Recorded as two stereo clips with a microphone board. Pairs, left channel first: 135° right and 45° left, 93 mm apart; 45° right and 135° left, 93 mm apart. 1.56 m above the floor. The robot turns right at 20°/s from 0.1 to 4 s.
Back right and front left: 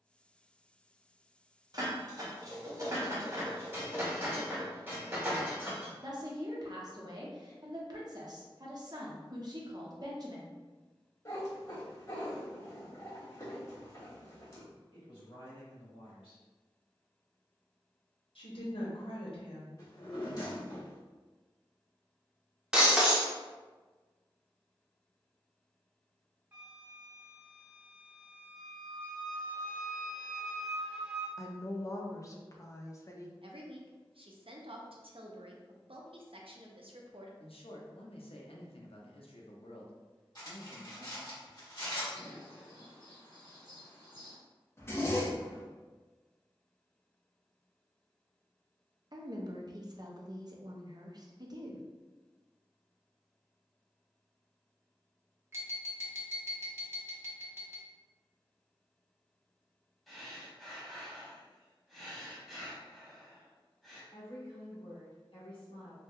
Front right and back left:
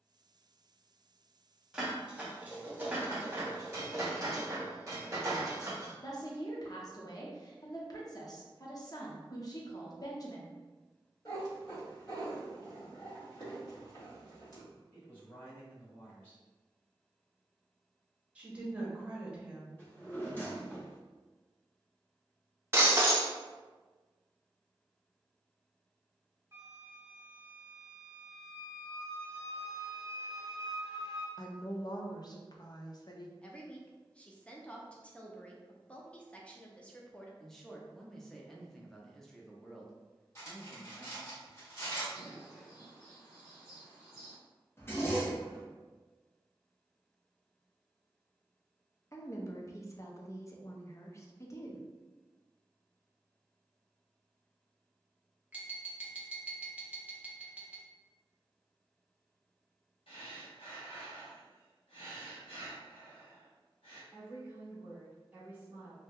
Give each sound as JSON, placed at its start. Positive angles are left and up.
{"t": 1.7, "sound": "dishes clattering", "azimuth_deg": 55, "distance_m": 0.8}
{"t": 6.0, "sound": "a woman speaking", "azimuth_deg": 0, "distance_m": 0.8}
{"t": 11.2, "sound": "a cat meowing", "azimuth_deg": -85, "distance_m": 1.3}
{"t": 14.9, "sound": "a man speaking", "azimuth_deg": -115, "distance_m": 1.3}
{"t": 18.4, "sound": "a woman speaking", "azimuth_deg": -145, "distance_m": 1.1}
{"t": 19.8, "sound": "a drawer", "azimuth_deg": -105, "distance_m": 1.5}
{"t": 22.7, "sound": "breaking glass", "azimuth_deg": 120, "distance_m": 0.7}
{"t": 26.5, "sound": "a flute", "azimuth_deg": 105, "distance_m": 1.3}
{"t": 31.4, "sound": "a woman speaking", "azimuth_deg": -80, "distance_m": 0.5}
{"t": 33.4, "sound": "a woman speaking", "azimuth_deg": 30, "distance_m": 0.6}
{"t": 37.4, "sound": "a man speaking", "azimuth_deg": -130, "distance_m": 0.7}
{"t": 40.4, "sound": "cutlery clinking", "azimuth_deg": -100, "distance_m": 1.6}
{"t": 42.1, "sound": "a bird", "azimuth_deg": -100, "distance_m": 1.6}
{"t": 44.8, "sound": "a zipper", "azimuth_deg": -90, "distance_m": 0.8}
{"t": 49.1, "sound": "a woman speaking", "azimuth_deg": 10, "distance_m": 0.5}
{"t": 55.5, "sound": "tapping", "azimuth_deg": 75, "distance_m": 0.7}
{"t": 60.1, "sound": "breathing", "azimuth_deg": -45, "distance_m": 1.1}
{"t": 64.1, "sound": "a woman speaking", "azimuth_deg": -155, "distance_m": 1.4}